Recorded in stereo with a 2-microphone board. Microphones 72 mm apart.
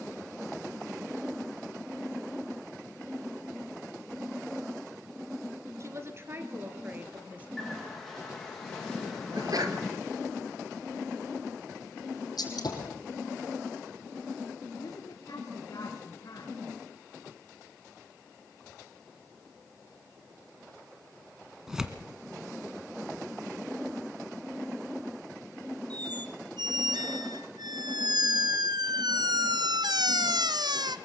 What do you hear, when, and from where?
5.8 s a woman speaking: 40° right (ahead or behind), 2 m; by 7.5 s 20° right (ahead or behind), 3.5 m
7.6 s a bird: centre (ahead or behind), 6.5 m
9.3 s a sneeze: 60° right (ahead or behind), 3 m
12.4 s a gunshot: 65° left (ahead or behind), 4.5 m
14.8 s a woman speaking: 55° left (ahead or behind), 2.5 m
21.7 s tearing paper: 5° right (ahead or behind), 1.4 m
25.9 s a squeak: 75° right (ahead or behind), 0.8 m